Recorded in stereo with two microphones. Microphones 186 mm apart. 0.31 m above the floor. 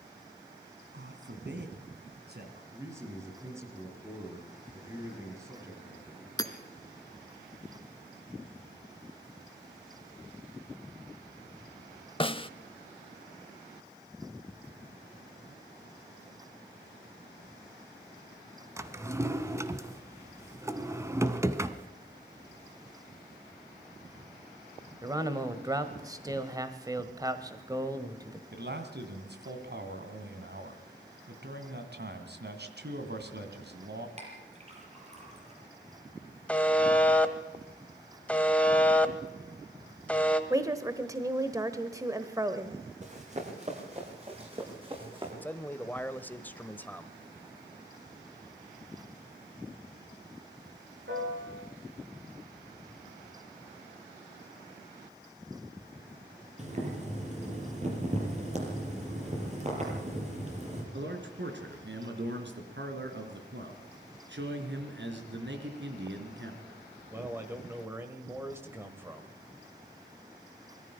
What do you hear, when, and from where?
0.9 s a man speaking: 70° right (ahead or behind), 2.5 m; by 2.6 s 55° right (ahead or behind), 3 m
2.7 s a man speaking: 15° right (ahead or behind), 6 m
6.4 s hammering: 20° left (ahead or behind), 1.8 m
12.2 s a snare drum: 30° left (ahead or behind), 0.5 m
18.8 s a drawer: 15° right (ahead or behind), 0.9 m
25.0 s a man speaking: 20° right (ahead or behind), 1.2 m
28.5 s a man speaking: 65° right (ahead or behind), 2.5 m
34.2 s a clink: 35° right (ahead or behind), 6 m
36.5 s a buzzer: 5° left (ahead or behind), 1.3 m
40.5 s a woman speaking: 15° right (ahead or behind), 1.0 m
43.0 s running footsteps: 40° right (ahead or behind), 5.5 m; by 45.3 s 25° right (ahead or behind), 7 m
45.4 s a man speaking: 10° left (ahead or behind), 0.9 m
51.1 s a piano: 80° right, 8.5 m
56.6 s boiling: 40° right (ahead or behind), 5.5 m
60.9 s a man speaking: 75° right (ahead or behind), 3.5 m
67.1 s a man speaking: 10° right (ahead or behind), 1.4 m